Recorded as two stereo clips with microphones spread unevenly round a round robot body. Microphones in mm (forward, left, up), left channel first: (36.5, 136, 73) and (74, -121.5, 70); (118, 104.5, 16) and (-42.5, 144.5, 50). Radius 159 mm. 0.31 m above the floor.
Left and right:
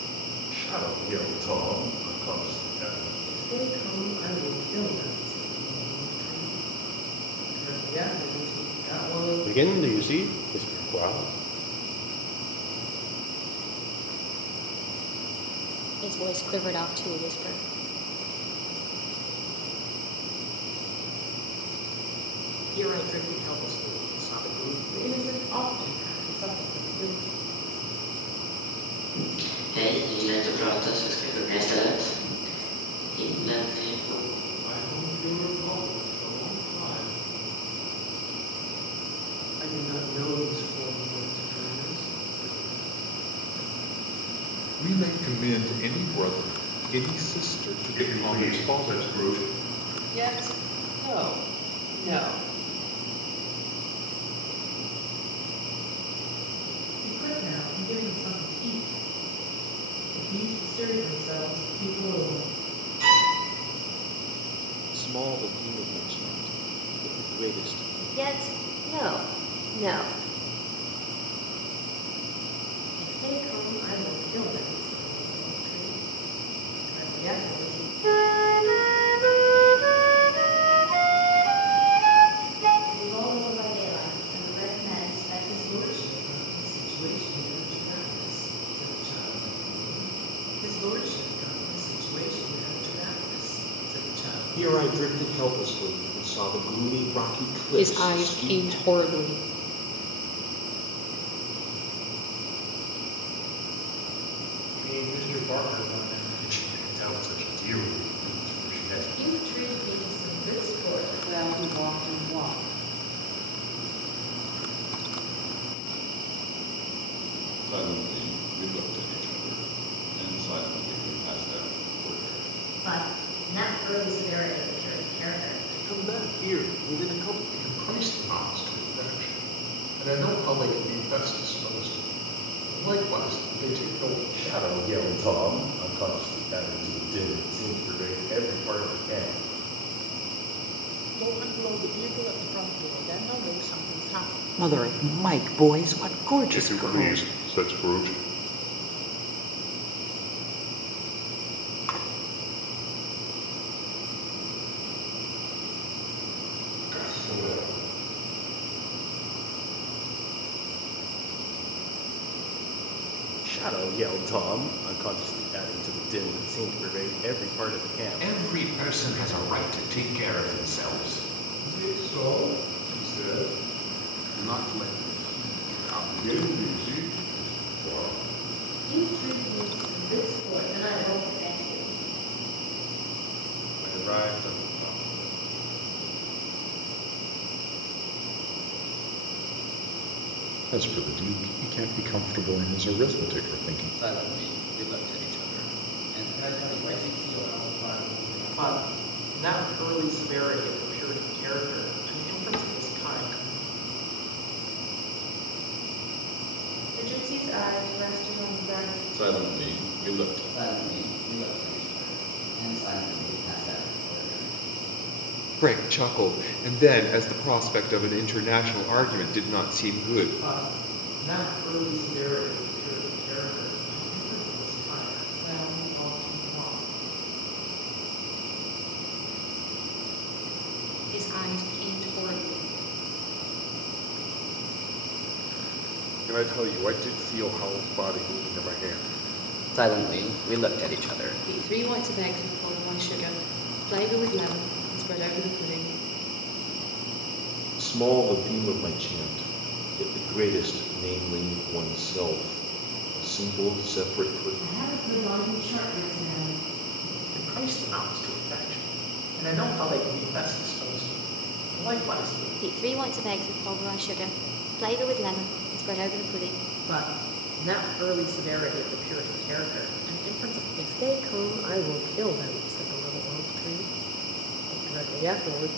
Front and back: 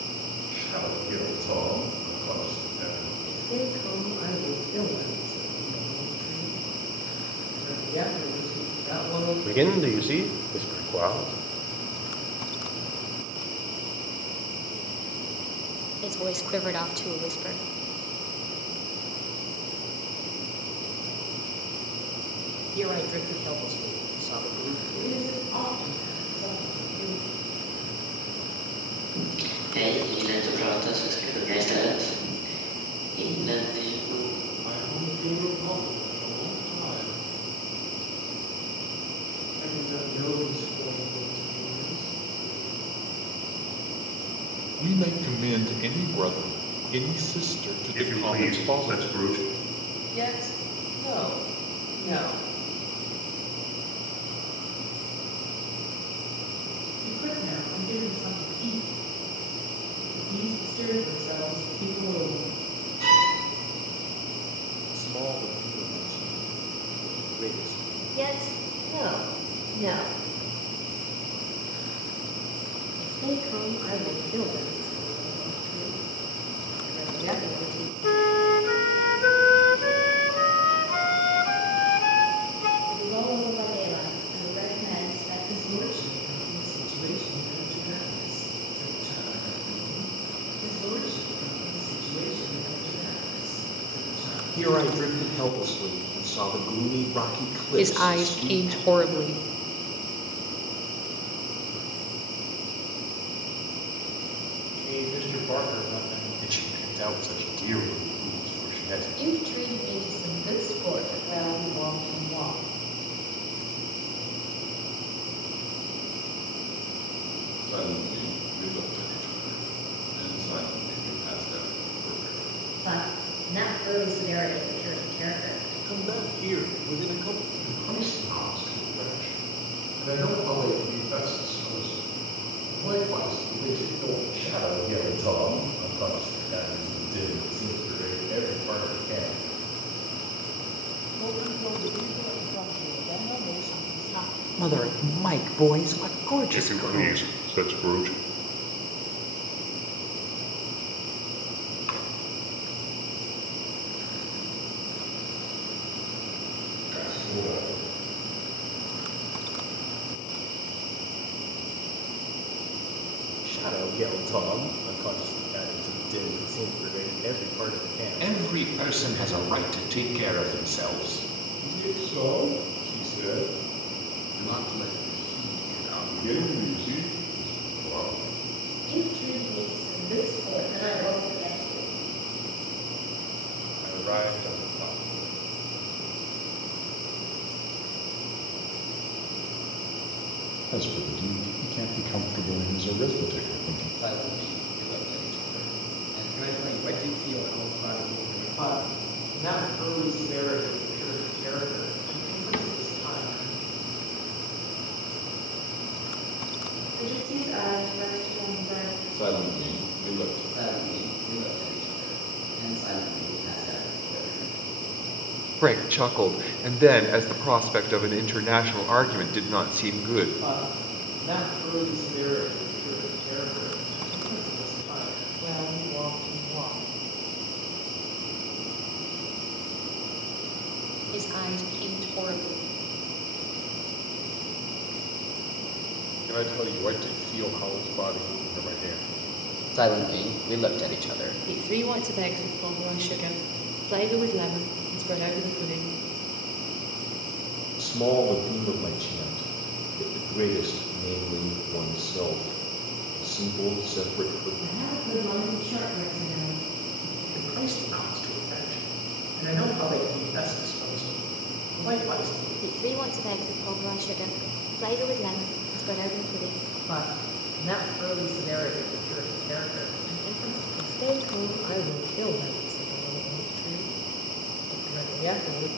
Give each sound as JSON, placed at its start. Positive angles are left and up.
{"t": 0.5, "sound": "a man speaking", "azimuth_deg": -170, "distance_m": 4.0}
{"t": 3.2, "sound": "a woman speaking", "azimuth_deg": 40, "distance_m": 6.0}
{"t": 9.4, "sound": "a man speaking", "azimuth_deg": 70, "distance_m": 1.0}
{"t": 16.0, "sound": "a woman speaking", "azimuth_deg": 50, "distance_m": 0.9}
{"t": 22.8, "sound": "a man speaking", "azimuth_deg": 125, "distance_m": 1.7}
{"t": 24.9, "sound": "a woman speaking", "azimuth_deg": 0, "distance_m": 3.0}
{"t": 29.1, "sound": "singing", "azimuth_deg": 140, "distance_m": 6.0}
{"t": 34.6, "sound": "a man speaking", "azimuth_deg": 140, "distance_m": 2.5}
{"t": 39.6, "sound": "a woman speaking", "azimuth_deg": 5, "distance_m": 6.0}
{"t": 44.8, "sound": "a man speaking", "azimuth_deg": 125, "distance_m": 1.3}
{"t": 47.9, "sound": "a man speaking", "azimuth_deg": 70, "distance_m": 6.5}
{"t": 50.1, "sound": "a woman speaking", "azimuth_deg": -25, "distance_m": 2.5}
{"t": 57.0, "sound": "a woman speaking", "azimuth_deg": 155, "distance_m": 3.5}
{"t": 63.0, "sound": "a violin", "azimuth_deg": -145, "distance_m": 3.0}
{"t": 64.9, "sound": "a man speaking", "azimuth_deg": -115, "distance_m": 0.8}
{"t": 68.2, "sound": "a woman speaking", "azimuth_deg": -165, "distance_m": 1.2}
{"t": 73.0, "sound": "a woman speaking", "azimuth_deg": 100, "distance_m": 3.0}
{"t": 78.0, "sound": "a flute", "azimuth_deg": -15, "distance_m": 0.6}
{"t": 82.9, "sound": "a woman speaking", "azimuth_deg": 135, "distance_m": 4.5}
{"t": 85.5, "sound": "a man speaking", "azimuth_deg": 160, "distance_m": 5.0}
{"t": 90.6, "sound": "a man speaking", "azimuth_deg": -130, "distance_m": 3.0}
{"t": 94.6, "sound": "a man speaking", "azimuth_deg": 40, "distance_m": 1.5}
{"t": 97.8, "sound": "a woman speaking", "azimuth_deg": 55, "distance_m": 1.1}
{"t": 104.8, "sound": "a man speaking", "azimuth_deg": 40, "distance_m": 4.5}
{"t": 106.4, "sound": "a man speaking", "azimuth_deg": 100, "distance_m": 2.5}
{"t": 109.2, "sound": "a woman speaking", "azimuth_deg": 100, "distance_m": 3.5}
{"t": 111.3, "sound": "a woman speaking", "azimuth_deg": -40, "distance_m": 2.0}
{"t": 117.7, "sound": "a man speaking", "azimuth_deg": -15, "distance_m": 3.5}
{"t": 122.8, "sound": "a woman speaking", "azimuth_deg": 130, "distance_m": 5.5}
{"t": 125.8, "sound": "a man speaking", "azimuth_deg": 150, "distance_m": 1.6}
{"t": 127.5, "sound": "a man speaking", "azimuth_deg": -120, "distance_m": 3.5}
{"t": 134.3, "sound": "a man speaking", "azimuth_deg": -150, "distance_m": 1.7}
{"t": 141.2, "sound": "a woman speaking", "azimuth_deg": -45, "distance_m": 1.3}
{"t": 144.6, "sound": "a woman speaking", "azimuth_deg": -10, "distance_m": 0.9}
{"t": 146.5, "sound": "a man speaking", "azimuth_deg": 155, "distance_m": 1.0}
{"t": 151.9, "sound": "a splash", "azimuth_deg": 15, "distance_m": 1.7}
{"t": 156.9, "sound": "a man speaking", "azimuth_deg": -145, "distance_m": 6.0}
{"t": 163.4, "sound": "a man speaking", "azimuth_deg": -175, "distance_m": 0.9}
{"t": 168.2, "sound": "a man speaking", "azimuth_deg": 110, "distance_m": 2.5}
{"t": 171.6, "sound": "a man speaking", "azimuth_deg": 120, "distance_m": 5.5}
{"t": 174.4, "sound": "a man speaking", "azimuth_deg": -5, "distance_m": 3.0}
{"t": 176.1, "sound": "a man speaking", "azimuth_deg": 40, "distance_m": 2.5}
{"t": 178.9, "sound": "a woman speaking", "azimuth_deg": 130, "distance_m": 5.5}
{"t": 183.8, "sound": "a man speaking", "azimuth_deg": 135, "distance_m": 2.0}
{"t": 190.7, "sound": "a man speaking", "azimuth_deg": -55, "distance_m": 1.2}
{"t": 194.0, "sound": "a man speaking", "azimuth_deg": -45, "distance_m": 2.0}
{"t": 196.4, "sound": "a man speaking", "azimuth_deg": 165, "distance_m": 5.5}
{"t": 198.6, "sound": "a woman speaking", "azimuth_deg": -80, "distance_m": 3.0}
{"t": 202.5, "sound": "a cupboard door", "azimuth_deg": 30, "distance_m": 0.9}
{"t": 207.0, "sound": "a woman speaking", "azimuth_deg": -145, "distance_m": 5.0}
{"t": 209.1, "sound": "a man speaking", "azimuth_deg": -60, "distance_m": 2.5}
{"t": 210.5, "sound": "a man speaking", "azimuth_deg": 165, "distance_m": 4.5}
{"t": 215.6, "sound": "a woman speaking", "azimuth_deg": 75, "distance_m": 1.0}
{"t": 220.4, "sound": "a woman speaking", "azimuth_deg": 120, "distance_m": 3.0}
{"t": 225.4, "sound": "a woman speaking", "azimuth_deg": 105, "distance_m": 6.0}
{"t": 231.1, "sound": "a woman speaking", "azimuth_deg": 115, "distance_m": 2.0}
{"t": 236.3, "sound": "a man speaking", "azimuth_deg": -10, "distance_m": 1.1}
{"t": 239.8, "sound": "a man speaking", "azimuth_deg": 20, "distance_m": 1.3}
{"t": 241.5, "sound": "a woman speaking", "azimuth_deg": 130, "distance_m": 1.4}
{"t": 247.8, "sound": "a man speaking", "azimuth_deg": 10, "distance_m": 1.3}
{"t": 254.6, "sound": "a woman speaking", "azimuth_deg": -135, "distance_m": 4.5}
{"t": 257.2, "sound": "a man speaking", "azimuth_deg": -165, "distance_m": 3.5}
{"t": 262.6, "sound": "a woman speaking", "azimuth_deg": 0, "distance_m": 1.0}
{"t": 266.9, "sound": "a woman speaking", "azimuth_deg": -70, "distance_m": 1.3}
{"t": 270.8, "sound": "a woman speaking", "azimuth_deg": -10, "distance_m": 1.3}